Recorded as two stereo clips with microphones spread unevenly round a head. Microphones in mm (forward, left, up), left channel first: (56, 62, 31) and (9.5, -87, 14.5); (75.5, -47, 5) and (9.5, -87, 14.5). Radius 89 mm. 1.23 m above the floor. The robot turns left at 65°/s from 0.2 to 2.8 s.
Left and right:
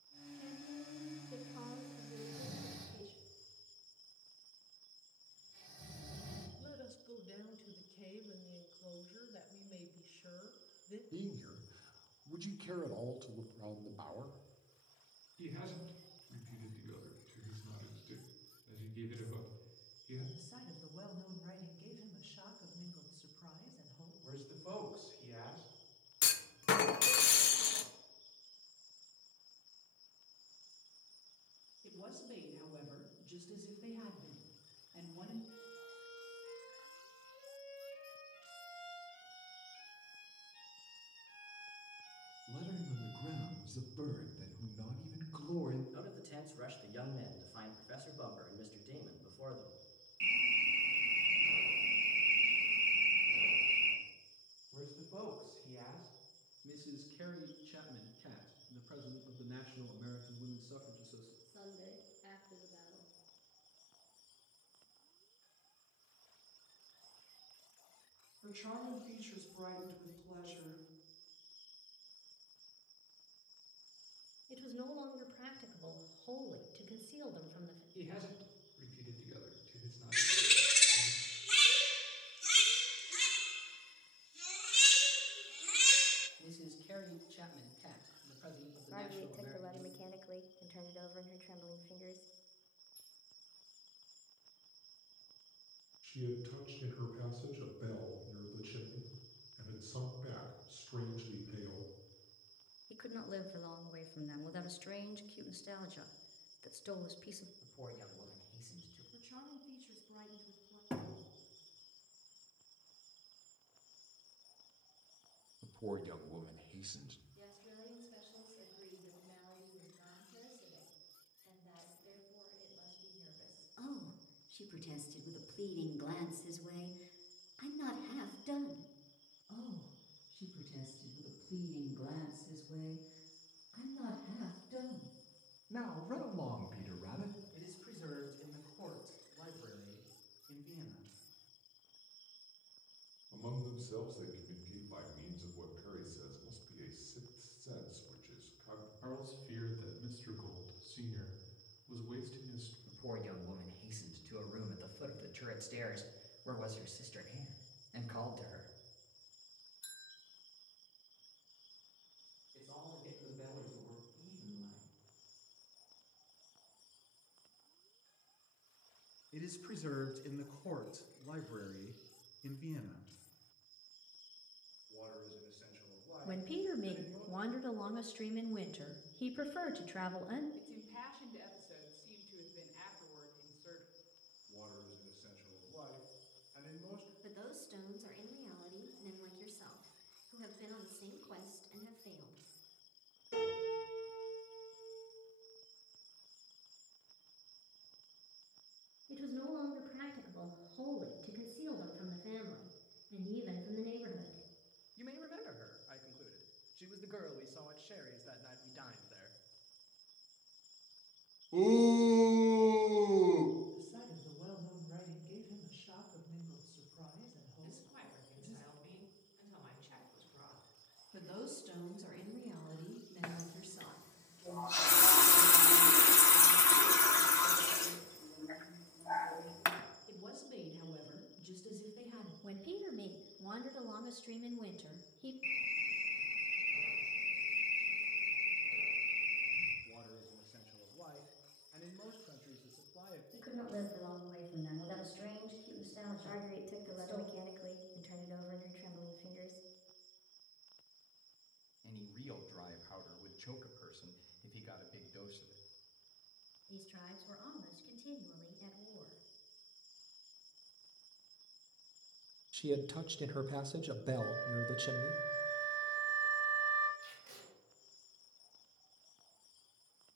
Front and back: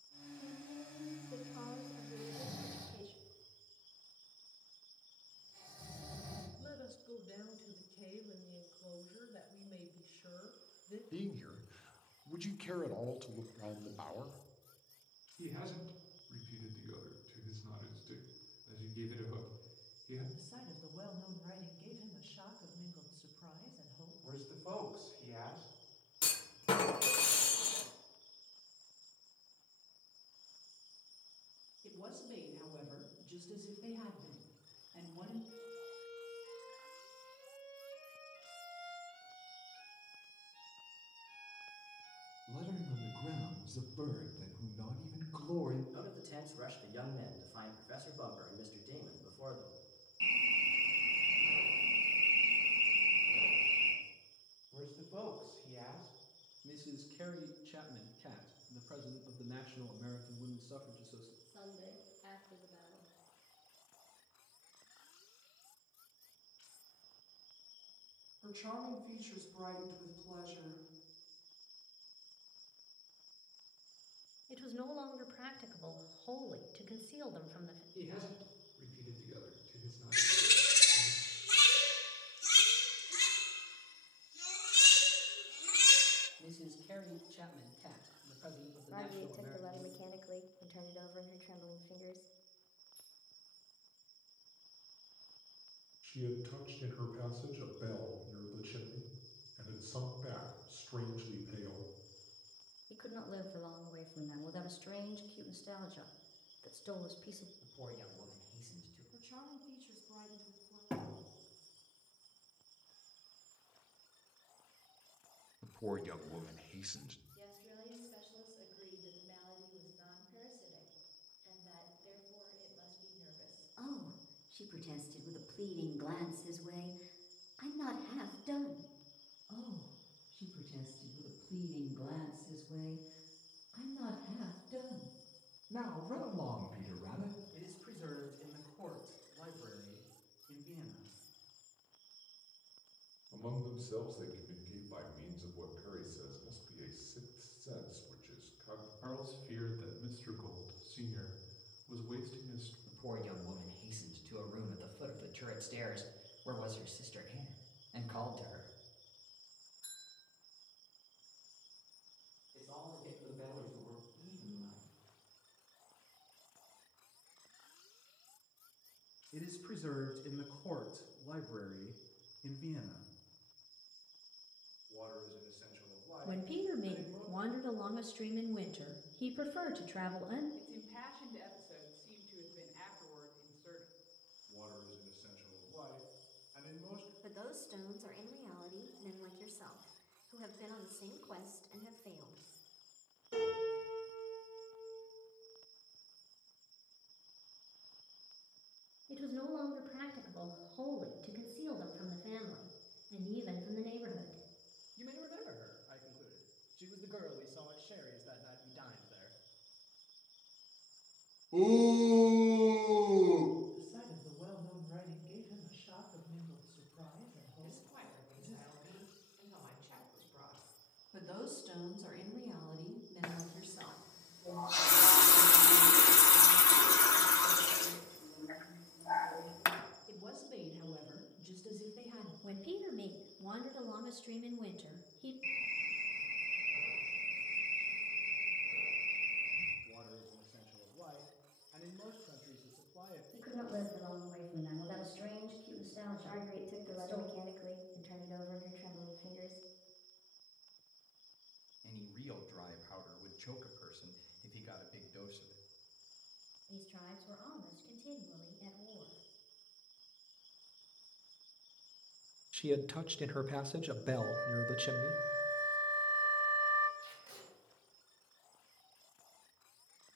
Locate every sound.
0.3 s a woman speaking: 40° left, 1.1 m; by 3.2 s 120° right, 1.1 m
2.2 s snoring: 85° right, 1.9 m; by 6.5 s 125° right, 1.9 m
6.6 s a woman speaking: 25° left, 0.8 m
11.1 s a man speaking: 50° right, 0.7 m
15.4 s a man speaking: 130° right, 4 m
20.3 s a woman speaking: 150° left, 1.3 m
24.2 s a man speaking: 175° left, 4 m
26.2 s a clunk: 65° left, 0.6 m
31.8 s a woman speaking: straight behind, 2 m
35.5 s a violin: 130° left, 2 m
42.5 s a man speaking: 160° left, 1.7 m
45.9 s a man speaking: 120° right, 3 m
50.2 s an alarm: 130° right, 4 m
54.7 s a man speaking: 140° left, 2.5 m
56.6 s a man speaking: 110° right, 0.9 m
61.4 s a woman speaking: 140° right, 1.6 m
68.4 s a woman speaking: 130° right, 3.5 m
74.5 s a woman speaking: 70° right, 1.2 m
77.9 s a man speaking: 160° left, 4 m
80.1 s a bird: 15° right, 0.7 m
86.4 s a man speaking: 140° left, 1.7 m
88.9 s a woman speaking: 5° right, 0.7 m
93.0 s keys jangling: straight behind, 2 m
96.0 s a man speaking: 110° right, 1.7 m
102.9 s a woman speaking: 55° left, 0.6 m
107.6 s a man speaking: 145° left, 1.3 m
109.1 s a woman speaking: 150° right, 1.8 m
110.9 s a thud: 160° left, 0.8 m
115.6 s a man speaking: 65° right, 0.6 m
117.3 s a woman speaking: 175° right, 3.5 m
123.8 s a woman speaking: 125° left, 0.9 m
129.5 s a woman speaking: 120° left, 1.7 m
135.7 s a man speaking: 160° left, 0.7 m
137.5 s a man speaking: 145° left, 2 m
143.3 s a man speaking: 170° right, 2.5 m
149.0 s a man speaking: 130° left, 2 m
152.9 s a man speaking: 145° right, 1.4 m
159.8 s a bell: 130° left, 1.8 m
162.5 s a man speaking: 135° right, 3 m
169.3 s a man speaking: 85° left, 0.8 m
174.9 s a man speaking: 135° right, 2.5 m
176.2 s a woman speaking: 155° left, 0.6 m
180.6 s a woman speaking: 125° left, 1.2 m
184.5 s a man speaking: 155° right, 1.9 m
187.2 s a woman speaking: 90° right, 1.2 m
193.3 s a piano: 160° right, 3 m
199.1 s a woman speaking: 130° right, 1.2 m
205.0 s a man speaking: 165° left, 0.7 m
211.5 s a shout: straight behind, 0.8 m
213.7 s a woman speaking: 120° left, 3 m
217.6 s a woman speaking: 155° right, 4.5 m
221.1 s a woman speaking: 150° right, 2 m
223.2 s a running tap: 25° left, 0.5 m
230.1 s a woman speaking: 135° left, 1.8 m
232.4 s a woman speaking: 175° right, 0.8 m
235.4 s an alarm: 115° left, 1.5 m
239.8 s a man speaking: 145° left, 0.6 m
243.3 s a woman speaking: 145° left, 2 m
246.2 s a woman speaking: 100° left, 1.3 m
251.8 s a man speaking: 5° left, 0.9 m
256.7 s a woman speaking: 90° left, 0.8 m
262.5 s a man speaking: 70° right, 0.5 m
264.2 s a flute: 120° right, 3 m
267.0 s tape being pulled: 160° right, 4 m